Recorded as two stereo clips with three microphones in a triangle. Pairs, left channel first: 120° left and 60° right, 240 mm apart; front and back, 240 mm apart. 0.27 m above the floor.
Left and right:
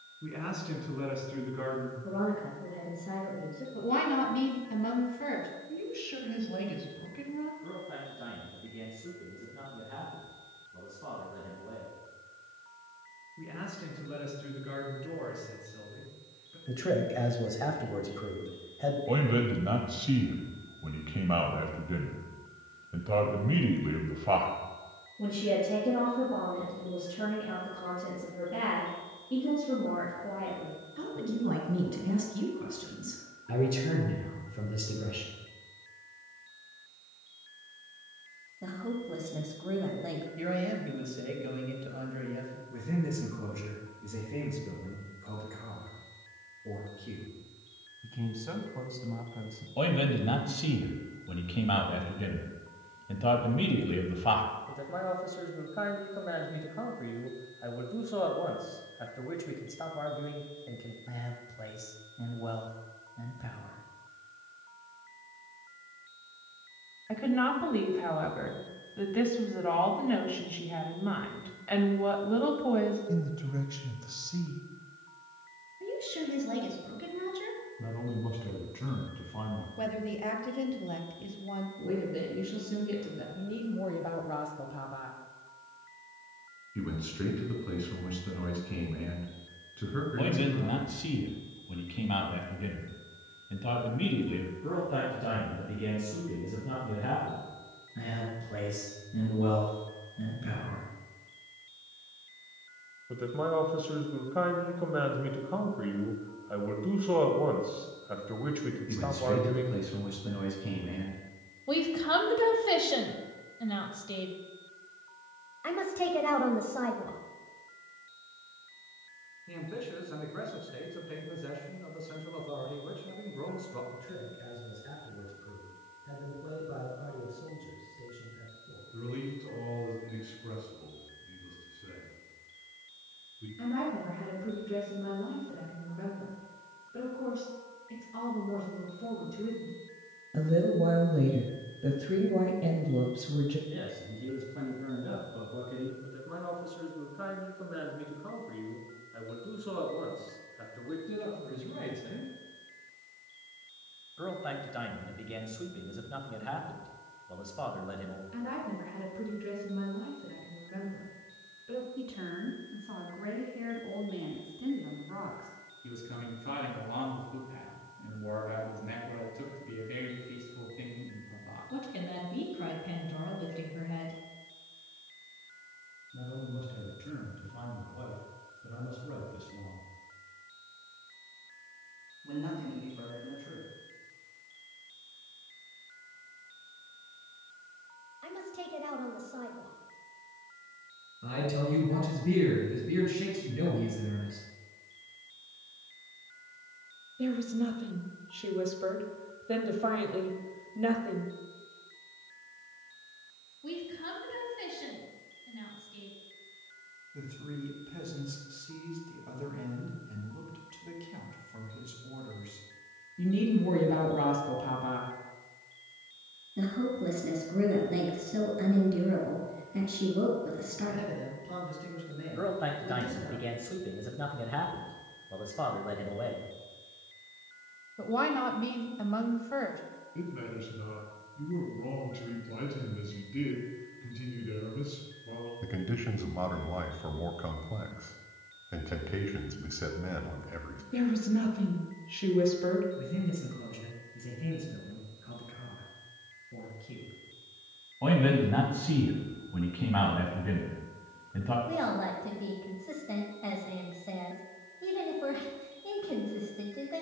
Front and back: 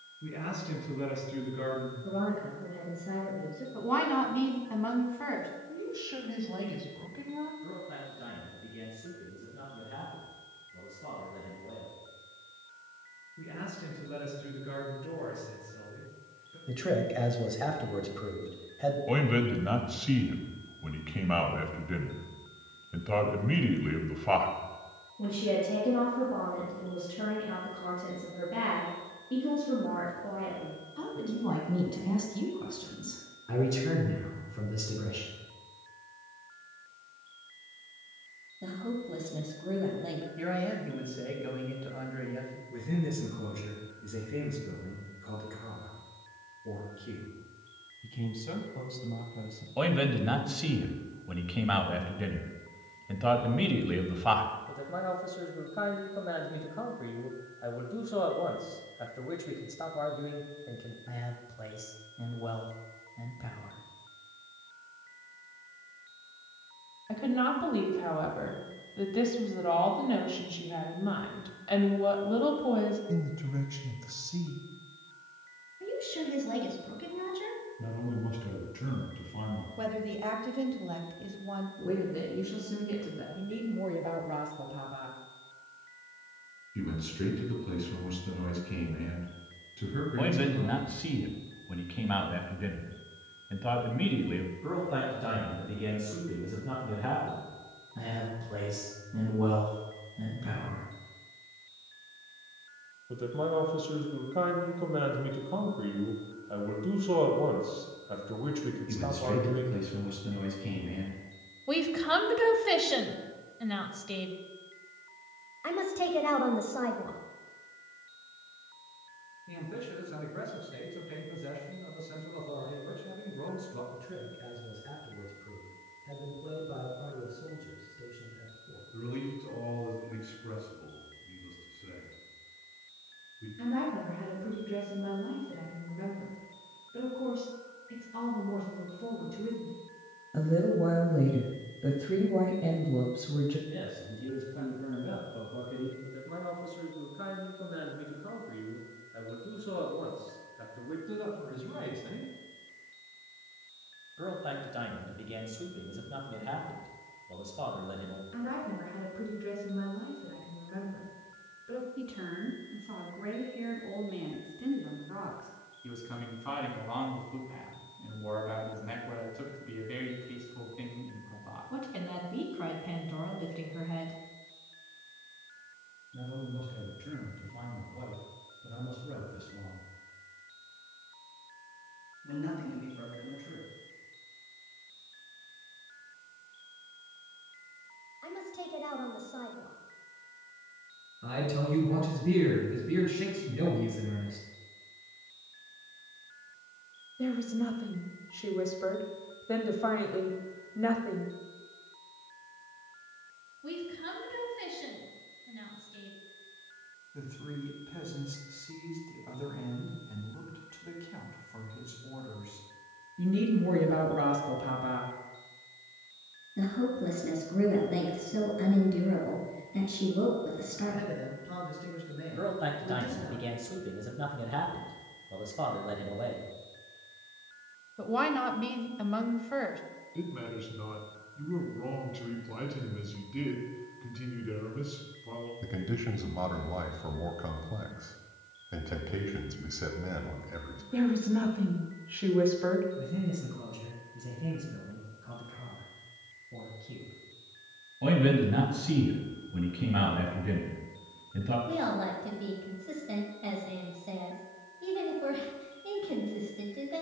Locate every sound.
0.2 s a man speaking: 30° left, 3.5 m; by 1.9 s 15° left, 3 m
2.0 s a woman speaking: 50° left, 4 m
3.7 s a woman speaking: 80° left, 1.9 m
5.7 s a woman speaking: 115° left, 1.6 m
7.6 s a man speaking: 10° left, 2.5 m
13.4 s a man speaking: 30° left, 4 m
16.7 s a man speaking: 80° left, 1.4 m
19.1 s a man speaking: 95° right, 1.1 m
25.2 s a woman speaking: 50° left, 4.5 m
31.0 s a woman speaking: 65° right, 2 m
33.5 s a man speaking: 75° left, 3.5 m
38.6 s a woman speaking: 130° right, 1.8 m
40.4 s a man speaking: 75° right, 1.7 m
42.7 s a man speaking: 15° left, 3.5 m
48.0 s a man speaking: 10° left, 1.2 m
49.8 s a man speaking: 95° left, 1.1 m
54.7 s a man speaking: 60° left, 1.3 m
61.1 s a man speaking: 60° left, 1.3 m
67.1 s a woman speaking: 45° left, 1.3 m
73.1 s a man speaking: 120° right, 1.1 m
75.8 s a woman speaking: 35° right, 1.9 m
77.8 s a man speaking: 40° left, 2.5 m
79.8 s a woman speaking: 135° left, 1.0 m
81.8 s a woman speaking: 75° left, 3 m
83.3 s a woman speaking: 170° left, 1.0 m
86.8 s a man speaking: 40° left, 3 m
90.2 s a man speaking: 80° left, 1.3 m
94.6 s a man speaking: 85° left, 2 m
98.0 s a man speaking: 105° left, 2.5 m
103.1 s a man speaking: 140° right, 1.3 m
108.9 s a man speaking: 45° left, 3 m
111.7 s a woman speaking: 90° left, 0.9 m
115.6 s a woman speaking: 60° left, 1.1 m
119.5 s a man speaking: 35° left, 3 m
123.9 s a man speaking: 145° left, 3.5 m
128.9 s a man speaking: 15° right, 2.5 m
133.6 s a woman speaking: 45° left, 4.5 m
140.3 s a woman speaking: 65° right, 1.0 m
143.7 s a man speaking: 25° right, 1.8 m
146.0 s a man speaking: 30° left, 2.5 m
151.1 s a man speaking: 120° left, 2.5 m
154.2 s a man speaking: 160° right, 1.4 m
158.3 s a woman speaking: 20° right, 2.5 m
162.0 s a woman speaking: 120° right, 2.5 m
165.8 s a man speaking: 85° left, 3 m
171.7 s a woman speaking: 85° left, 2 m
176.1 s a man speaking: 145° left, 3 m
182.2 s a man speaking: straight ahead, 2.5 m
188.2 s a woman speaking: 50° right, 1.1 m
191.2 s a man speaking: 150° left, 2.5 m
197.2 s a woman speaking: 60° right, 1.0 m
203.6 s a woman speaking: 155° left, 1.9 m
207.1 s a man speaking: 70° right, 1.9 m
213.2 s a woman speaking: 160° left, 1.7 m
216.6 s a woman speaking: 30° right, 1.8 m
220.9 s a man speaking: 5° right, 4 m
222.3 s a man speaking: 170° right, 1.1 m
228.0 s a woman speaking: 85° left, 0.9 m
230.2 s a man speaking: 90° left, 2 m
235.6 s a man speaking: 125° right, 0.9 m
240.9 s a woman speaking: 100° left, 1.3 m
243.0 s a man speaking: 110° left, 3 m
248.0 s a man speaking: 160° right, 2 m
251.7 s a woman speaking: 175° right, 1.6 m